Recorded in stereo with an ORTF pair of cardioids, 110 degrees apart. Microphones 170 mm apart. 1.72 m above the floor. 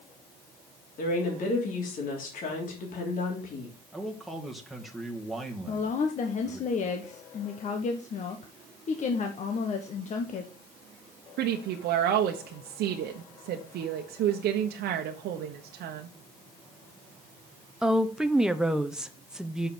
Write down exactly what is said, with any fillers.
There ain't a bit of use in us trying to depend on Pete. I will call this country Wineland. As long as the hens lay eggs and the cow gives milk, we can have omelets and junket. Pretty people are always conceited, said Felix, who was getting tired of holding his tongue. Oh, bring me a rose, said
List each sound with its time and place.
1.0 s a woman speaking: 55° left, 3.5 m
3.9 s a man speaking: straight ahead, 1.9 m
5.7 s a woman speaking: 45° left, 1.2 m
11.4 s a woman speaking: 70° right, 1.1 m
17.8 s a woman speaking: 5° right, 0.9 m